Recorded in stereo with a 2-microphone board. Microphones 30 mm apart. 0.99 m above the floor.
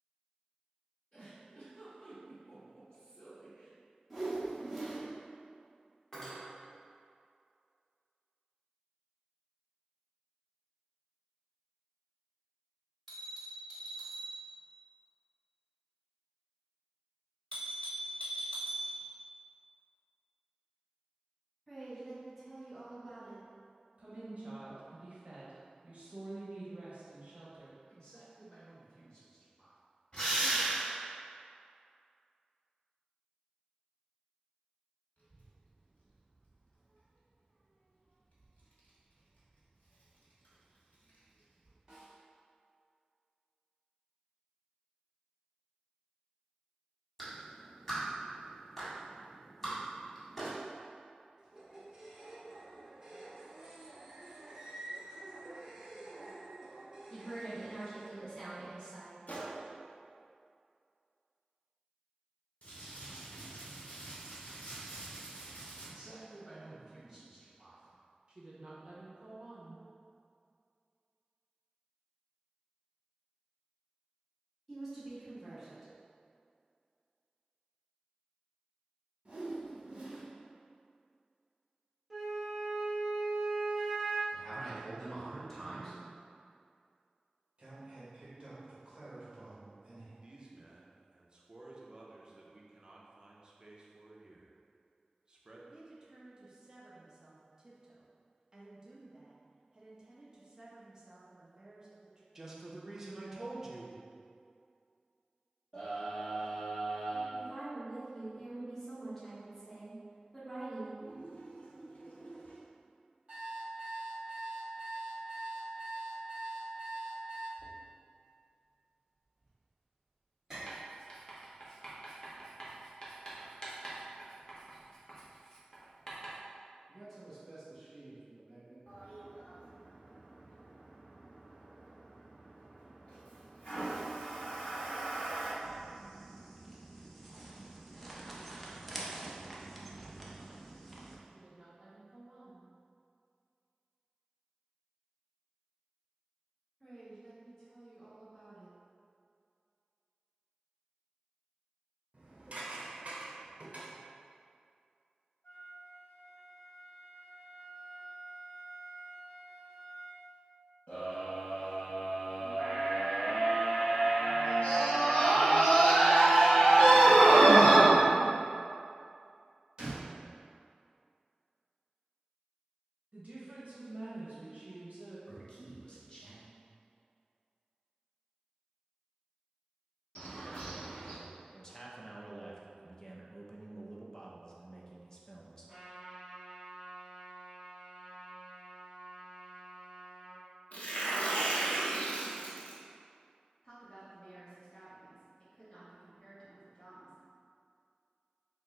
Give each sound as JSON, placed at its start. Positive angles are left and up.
{"t": 1.1, "sound": "a giggle", "side_deg": 45, "distance_m": 1.7}
{"t": 4.1, "sound": "a whoosh", "side_deg": -5, "distance_m": 1.0}
{"t": 6.1, "sound": "cutlery clinking", "side_deg": 25, "distance_m": 1.1}
{"t": 13.1, "sound": "a bell", "side_deg": 15, "distance_m": 1.3}
{"t": 17.5, "sound": "a bell", "side_deg": 40, "distance_m": 1.1}
{"t": 21.7, "sound": "a woman speaking", "side_deg": 5, "distance_m": 1.3}
{"t": 24.0, "sound": "a woman speaking", "side_deg": -50, "distance_m": 1.0}
{"t": 27.9, "sound": "a man speaking", "side_deg": 40, "distance_m": 1.4}
{"t": 30.1, "sound": "a drill", "side_deg": 40, "distance_m": 1.8}
{"t": 35.2, "sound": "a child speaking", "side_deg": 65, "distance_m": 1.4}
{"t": 41.9, "sound": "a snare drum", "side_deg": -30, "distance_m": 1.7}
{"t": 47.2, "sound": "a clap", "side_deg": 15, "distance_m": 1.6}
{"t": 51.4, "sound": "a squeak", "side_deg": -20, "distance_m": 0.7}
{"t": 57.1, "sound": "a woman speaking", "side_deg": 30, "distance_m": 1.0}
{"t": 59.3, "sound": "a gunshot", "side_deg": 55, "distance_m": 0.5}
{"t": 62.6, "sound": "crumpling", "side_deg": 50, "distance_m": 1.1}
{"t": 65.8, "sound": "a man speaking", "side_deg": -5, "distance_m": 1.1}
{"t": 68.3, "sound": "a woman speaking", "side_deg": -40, "distance_m": 0.8}
{"t": 74.7, "sound": "a woman speaking", "side_deg": -5, "distance_m": 1.7}
{"t": 79.2, "sound": "a whoosh", "side_deg": -40, "distance_m": 1.1}
{"t": 82.1, "sound": "a flute", "side_deg": -10, "distance_m": 0.6}
{"t": 84.3, "sound": "a man speaking", "side_deg": 15, "distance_m": 1.8}
{"t": 87.6, "sound": "a man speaking", "side_deg": -40, "distance_m": 1.3}
{"t": 90.2, "sound": "a man speaking", "side_deg": -30, "distance_m": 0.5}
{"t": 95.7, "sound": "a woman speaking", "side_deg": -30, "distance_m": 0.8}
{"t": 102.3, "sound": "a man speaking", "side_deg": -10, "distance_m": 0.6}
{"t": 105.7, "sound": "a scream", "side_deg": 40, "distance_m": 1.3}
{"t": 107.3, "sound": "a woman speaking", "side_deg": 15, "distance_m": 1.0}
{"t": 111.0, "sound": "a splash", "side_deg": 50, "distance_m": 0.7}
{"t": 113.3, "sound": "an alarm clock", "side_deg": -50, "distance_m": 1.6}
{"t": 117.6, "sound": "knocking", "side_deg": -25, "distance_m": 1.5}
{"t": 120.7, "sound": "writing", "side_deg": 25, "distance_m": 0.7}
{"t": 126.9, "sound": "a man speaking", "side_deg": 10, "distance_m": 2.0}
{"t": 128.9, "sound": "a toilet flushing", "side_deg": 55, "distance_m": 1.6}
{"t": 135.6, "sound": "crumpling", "side_deg": 0, "distance_m": 0.5}
{"t": 141.3, "sound": "a woman speaking", "side_deg": -30, "distance_m": 0.8}
{"t": 146.8, "sound": "a woman speaking", "side_deg": 25, "distance_m": 1.2}
{"t": 152.1, "sound": "dishes clattering", "side_deg": -50, "distance_m": 0.6}
{"t": 155.4, "sound": "a flute", "side_deg": 65, "distance_m": 1.4}
{"t": 160.9, "sound": "a scream", "side_deg": 55, "distance_m": 1.4}
{"t": 166.8, "sound": "a squeak", "side_deg": 0, "distance_m": 1.0}
{"t": 169.8, "sound": "a door slam", "side_deg": -35, "distance_m": 1.0}
{"t": 173.1, "sound": "a woman speaking", "side_deg": -65, "distance_m": 0.8}
{"t": 175.3, "sound": "a man speaking", "side_deg": 30, "distance_m": 1.0}
{"t": 180.2, "sound": "a bird", "side_deg": 40, "distance_m": 1.2}
{"t": 181.5, "sound": "a man speaking", "side_deg": 25, "distance_m": 0.5}
{"t": 185.7, "sound": "a trumpet", "side_deg": -35, "distance_m": 2.0}
{"t": 190.7, "sound": "tearing paper", "side_deg": 60, "distance_m": 0.7}
{"t": 193.6, "sound": "a woman speaking", "side_deg": 30, "distance_m": 0.9}